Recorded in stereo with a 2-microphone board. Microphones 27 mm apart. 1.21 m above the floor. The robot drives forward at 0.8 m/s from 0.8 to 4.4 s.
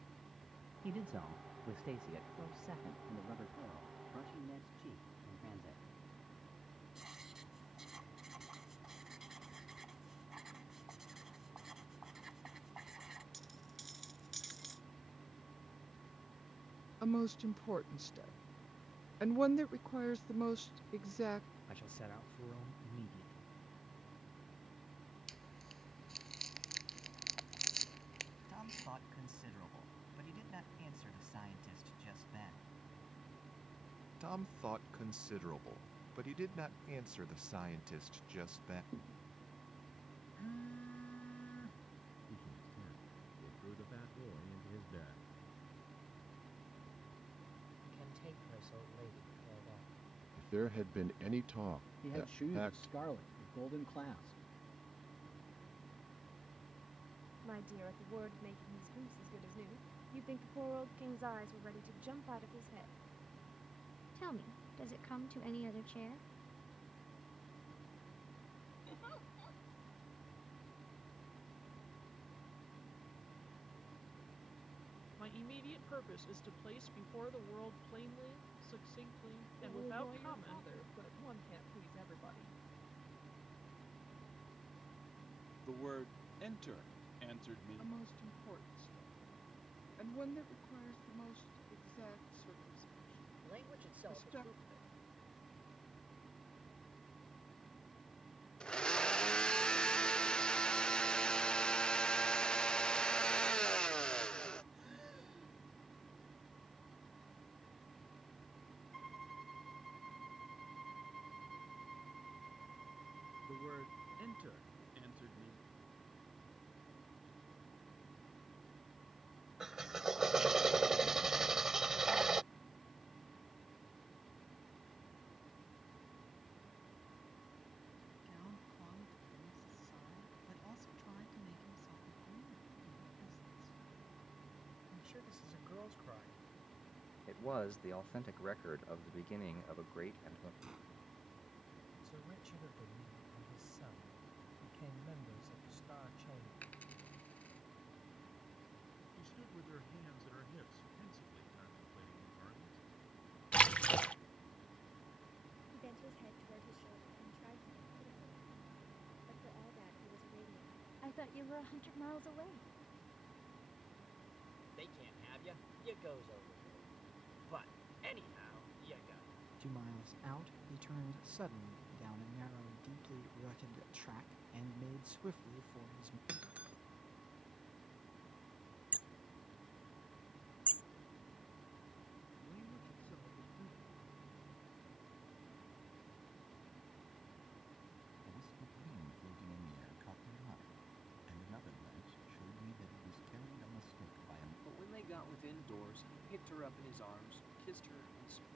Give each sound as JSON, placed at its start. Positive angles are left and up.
{"t": 0.8, "sound": "a man speaking", "side_deg": -70}
{"t": 7.0, "sound": "writing", "side_deg": -15}
{"t": 13.3, "sound": "a dropped coin", "side_deg": 5}
{"t": 17.0, "sound": "a woman speaking", "side_deg": 5}
{"t": 21.7, "sound": "a man speaking", "side_deg": 55}
{"t": 25.3, "sound": "chewing", "side_deg": 15}
{"t": 28.5, "sound": "a man speaking", "side_deg": -40}
{"t": 34.2, "sound": "a man speaking", "side_deg": -40}
{"t": 38.9, "sound": "a thud", "side_deg": -20}
{"t": 40.4, "sound": "a phone buzzing", "side_deg": 70}
{"t": 42.3, "sound": "a man speaking", "side_deg": 85}
{"t": 47.9, "sound": "a woman speaking", "side_deg": -40}
{"t": 50.4, "sound": "a man speaking", "side_deg": -45}
{"t": 52.0, "sound": "a man speaking", "side_deg": 50}
{"t": 57.4, "sound": "a woman speaking", "side_deg": -75}
{"t": 64.2, "sound": "a woman speaking", "side_deg": 55}
{"t": 68.9, "sound": "a giggle", "side_deg": 60}
{"t": 75.2, "sound": "a woman speaking", "side_deg": 35}
{"t": 79.6, "sound": "a woman speaking", "side_deg": 65}
{"t": 85.6, "sound": "a man speaking", "side_deg": 15}
{"t": 87.8, "sound": "a woman speaking", "side_deg": 60}
{"t": 93.4, "sound": "a man speaking", "side_deg": -75}
{"t": 98.6, "sound": "a blender", "side_deg": 35}
{"t": 104.7, "sound": "breathing", "side_deg": -20}
{"t": 108.9, "sound": "a violin", "side_deg": 5}
{"t": 113.5, "sound": "a man speaking", "side_deg": -60}
{"t": 119.6, "sound": "a drill", "side_deg": -20}
{"t": 128.1, "sound": "a woman speaking", "side_deg": 5}
{"t": 134.9, "sound": "a man speaking", "side_deg": -30}
{"t": 137.3, "sound": "a man speaking", "side_deg": 45}
{"t": 140.6, "sound": "a gunshot", "side_deg": -25}
{"t": 142.0, "sound": "a man speaking", "side_deg": -15}
{"t": 146.6, "sound": "a dropped coin", "side_deg": 75}
{"t": 149.2, "sound": "a man speaking", "side_deg": 20}
{"t": 153.5, "sound": "a splash", "side_deg": 55}
{"t": 155.7, "sound": "a woman speaking", "side_deg": -15}
{"t": 161.0, "sound": "a woman speaking", "side_deg": 75}
{"t": 164.8, "sound": "a man speaking", "side_deg": -5}
{"t": 169.6, "sound": "a man speaking", "side_deg": -50}
{"t": 176.3, "sound": "breaking glass", "side_deg": -60}
{"t": 178.9, "sound": "hammering", "side_deg": -65}
{"t": 182.4, "sound": "a man speaking", "side_deg": 60}
{"t": 188.2, "sound": "a man speaking", "side_deg": -25}
{"t": 194.7, "sound": "a man speaking", "side_deg": 75}